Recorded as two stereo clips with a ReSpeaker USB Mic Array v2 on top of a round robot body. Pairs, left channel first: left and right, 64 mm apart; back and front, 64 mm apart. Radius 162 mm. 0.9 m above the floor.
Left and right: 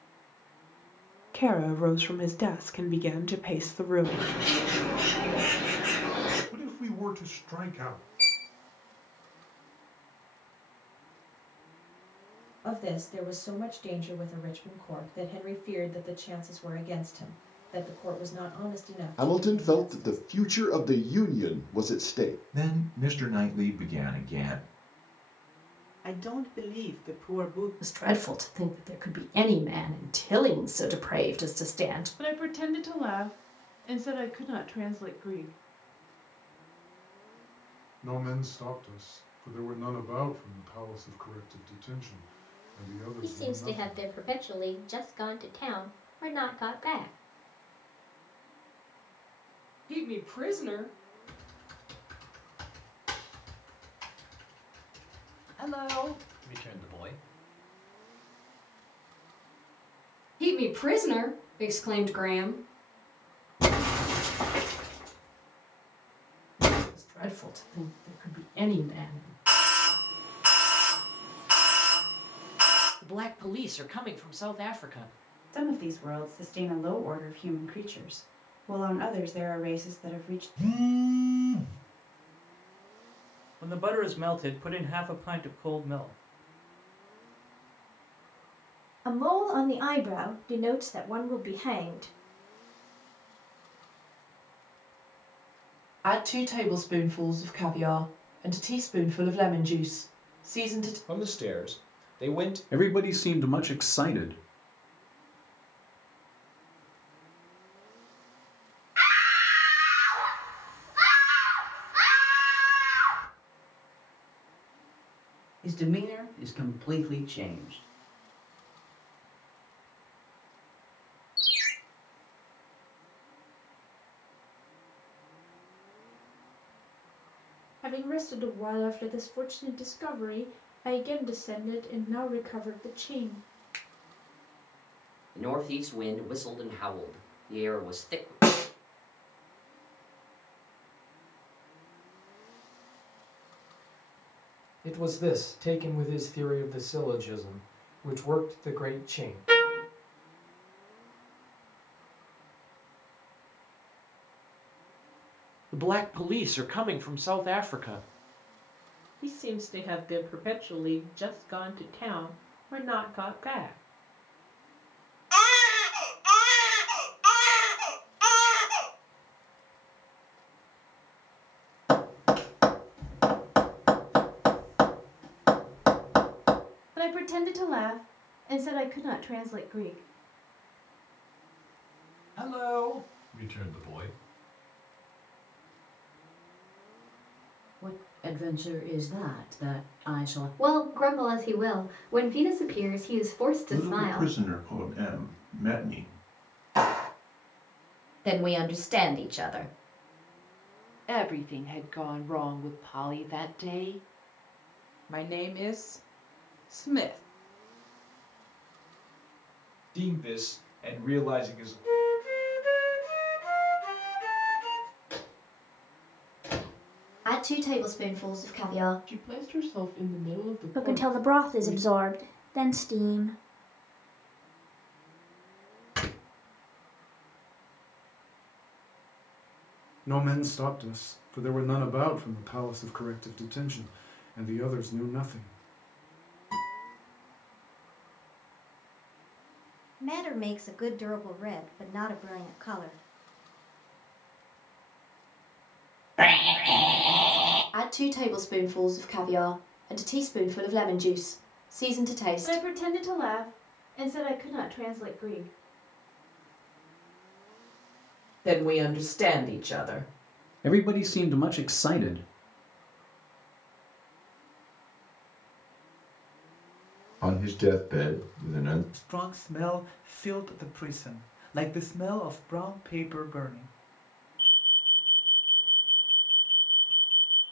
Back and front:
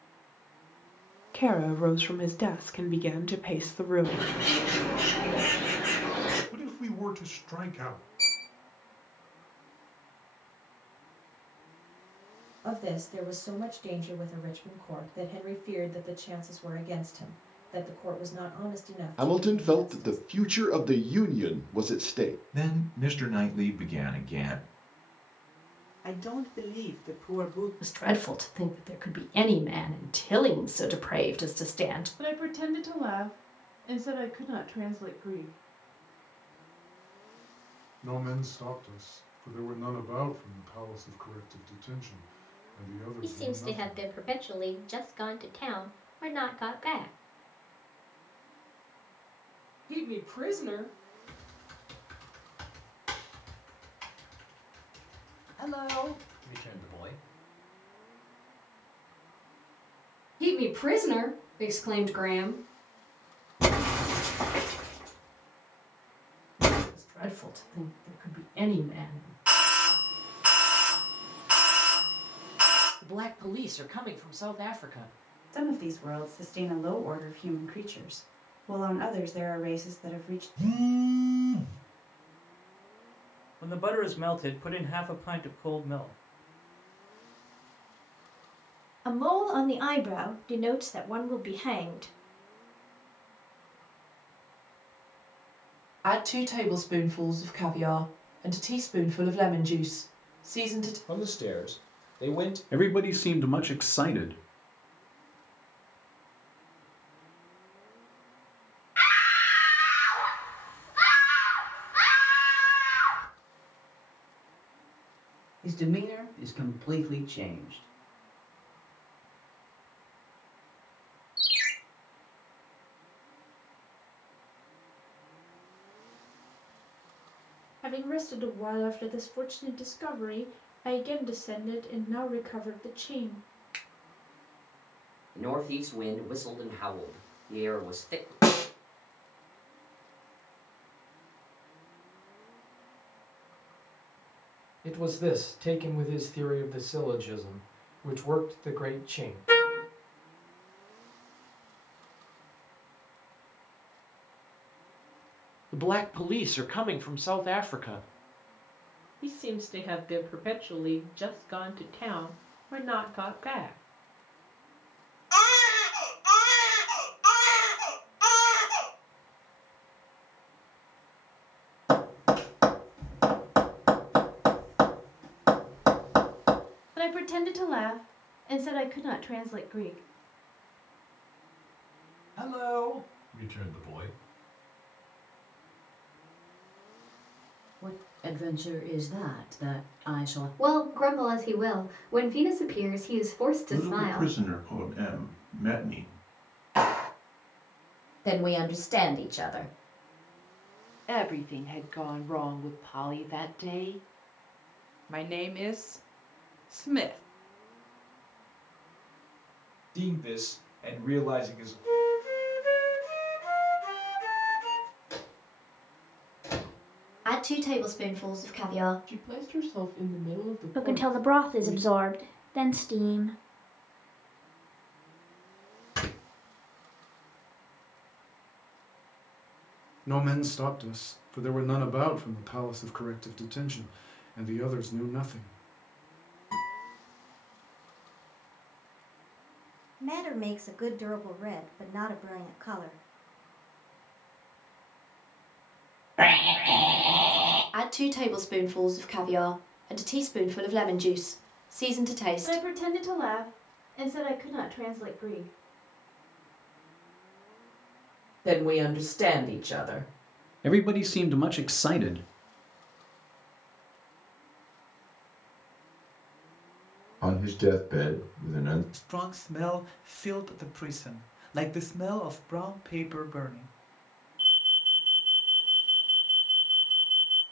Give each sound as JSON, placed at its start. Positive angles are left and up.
{"t": 1.3, "sound": "a woman speaking", "azimuth_deg": 130, "distance_m": 0.5}
{"t": 4.0, "sound": "a bird", "azimuth_deg": 125, "distance_m": 0.5}
{"t": 6.5, "sound": "a man speaking", "azimuth_deg": -80, "distance_m": 0.9}
{"t": 8.2, "sound": "a violin", "azimuth_deg": 155, "distance_m": 0.6}
{"t": 12.6, "sound": "a woman speaking", "azimuth_deg": 35, "distance_m": 1.2}
{"t": 19.2, "sound": "a man speaking", "azimuth_deg": 70, "distance_m": 0.5}
{"t": 22.5, "sound": "a man speaking", "azimuth_deg": -80, "distance_m": 0.8}
{"t": 26.0, "sound": "a man speaking", "azimuth_deg": 155, "distance_m": 0.7}
{"t": 27.8, "sound": "a woman speaking", "azimuth_deg": -115, "distance_m": 0.8}
{"t": 32.2, "sound": "a woman speaking", "azimuth_deg": 0, "distance_m": 0.8}
{"t": 38.0, "sound": "a man speaking", "azimuth_deg": -10, "distance_m": 1.3}
{"t": 43.2, "sound": "a woman speaking", "azimuth_deg": 105, "distance_m": 0.7}
{"t": 49.9, "sound": "a woman speaking", "azimuth_deg": -10, "distance_m": 1.2}
{"t": 51.3, "sound": "typing on a keyboard", "azimuth_deg": 100, "distance_m": 1.0}
{"t": 55.6, "sound": "a man speaking", "azimuth_deg": 160, "distance_m": 0.7}
{"t": 60.4, "sound": "a woman speaking", "azimuth_deg": 20, "distance_m": 1.5}
{"t": 63.6, "sound": "an explosion", "azimuth_deg": 80, "distance_m": 0.7}
{"t": 66.9, "sound": "a woman speaking", "azimuth_deg": 60, "distance_m": 1.1}
{"t": 69.5, "sound": "a doorbell", "azimuth_deg": -50, "distance_m": 0.7}
{"t": 73.0, "sound": "a man speaking", "azimuth_deg": -5, "distance_m": 0.6}
{"t": 75.5, "sound": "a woman speaking", "azimuth_deg": -30, "distance_m": 1.4}
{"t": 80.6, "sound": "a phone buzzing", "azimuth_deg": -10, "distance_m": 0.5}
{"t": 83.6, "sound": "a man speaking", "azimuth_deg": -140, "distance_m": 0.6}
{"t": 89.0, "sound": "a woman speaking", "azimuth_deg": -80, "distance_m": 1.1}
{"t": 96.0, "sound": "a woman speaking", "azimuth_deg": -30, "distance_m": 1.2}
{"t": 101.1, "sound": "a man speaking", "azimuth_deg": -170, "distance_m": 0.7}
{"t": 102.7, "sound": "a man speaking", "azimuth_deg": 130, "distance_m": 0.5}
{"t": 109.0, "sound": "a scream", "azimuth_deg": -130, "distance_m": 0.6}
{"t": 115.6, "sound": "a man speaking", "azimuth_deg": 0, "distance_m": 1.3}
{"t": 121.4, "sound": "a ringtone", "azimuth_deg": 75, "distance_m": 0.6}
{"t": 127.8, "sound": "a woman speaking", "azimuth_deg": 115, "distance_m": 0.8}
{"t": 133.7, "sound": "a finger snap", "azimuth_deg": -60, "distance_m": 0.7}
{"t": 135.3, "sound": "a man speaking", "azimuth_deg": -15, "distance_m": 1.1}
{"t": 138.4, "sound": "a snare drum", "azimuth_deg": 145, "distance_m": 0.6}
{"t": 144.8, "sound": "a man speaking", "azimuth_deg": 65, "distance_m": 1.3}
{"t": 149.5, "sound": "a trumpet", "azimuth_deg": -150, "distance_m": 0.6}
{"t": 155.7, "sound": "a man speaking", "azimuth_deg": -130, "distance_m": 0.5}
{"t": 159.2, "sound": "a woman speaking", "azimuth_deg": -55, "distance_m": 0.6}
{"t": 165.3, "sound": "a baby crying", "azimuth_deg": 170, "distance_m": 0.7}
{"t": 171.9, "sound": "tapping", "azimuth_deg": 10, "distance_m": 1.6}
{"t": 177.0, "sound": "a woman speaking", "azimuth_deg": -110, "distance_m": 0.8}
{"t": 182.4, "sound": "a man speaking", "azimuth_deg": 15, "distance_m": 1.7}
{"t": 187.8, "sound": "a woman speaking", "azimuth_deg": -40, "distance_m": 1.2}
{"t": 190.6, "sound": "a woman speaking", "azimuth_deg": -30, "distance_m": 1.1}
{"t": 193.7, "sound": "a man speaking", "azimuth_deg": -55, "distance_m": 1.3}
{"t": 196.8, "sound": "a clap", "azimuth_deg": -65, "distance_m": 1.0}
{"t": 198.2, "sound": "a woman speaking", "azimuth_deg": -165, "distance_m": 0.9}
{"t": 201.1, "sound": "a woman speaking", "azimuth_deg": 140, "distance_m": 0.6}
{"t": 205.1, "sound": "a woman speaking", "azimuth_deg": 75, "distance_m": 0.6}
{"t": 209.9, "sound": "a man speaking", "azimuth_deg": -15, "distance_m": 1.3}
{"t": 211.8, "sound": "a flute", "azimuth_deg": 140, "distance_m": 1.0}
{"t": 215.1, "sound": "a microwave", "azimuth_deg": 145, "distance_m": 0.8}
{"t": 217.2, "sound": "a woman speaking", "azimuth_deg": 105, "distance_m": 1.1}
{"t": 219.1, "sound": "a woman speaking", "azimuth_deg": -10, "distance_m": 1.3}
{"t": 220.8, "sound": "a woman speaking", "azimuth_deg": -60, "distance_m": 0.5}
{"t": 226.0, "sound": "snoring", "azimuth_deg": 175, "distance_m": 0.8}
{"t": 230.1, "sound": "a man speaking", "azimuth_deg": 110, "distance_m": 0.8}
{"t": 236.5, "sound": "a guitar", "azimuth_deg": 130, "distance_m": 0.8}
{"t": 240.0, "sound": "a woman speaking", "azimuth_deg": 25, "distance_m": 0.7}
{"t": 246.2, "sound": "a scream", "azimuth_deg": -10, "distance_m": 0.6}
{"t": 247.7, "sound": "a woman speaking", "azimuth_deg": 85, "distance_m": 0.8}
{"t": 252.4, "sound": "a woman speaking", "azimuth_deg": 15, "distance_m": 1.2}
{"t": 258.4, "sound": "a woman speaking", "azimuth_deg": 20, "distance_m": 1.1}
{"t": 260.6, "sound": "a man speaking", "azimuth_deg": 95, "distance_m": 0.5}
{"t": 267.2, "sound": "a man speaking", "azimuth_deg": 0, "distance_m": 1.5}
{"t": 268.9, "sound": "a man speaking", "azimuth_deg": 90, "distance_m": 0.7}
{"t": 274.4, "sound": "an alarm", "azimuth_deg": -40, "distance_m": 1.2}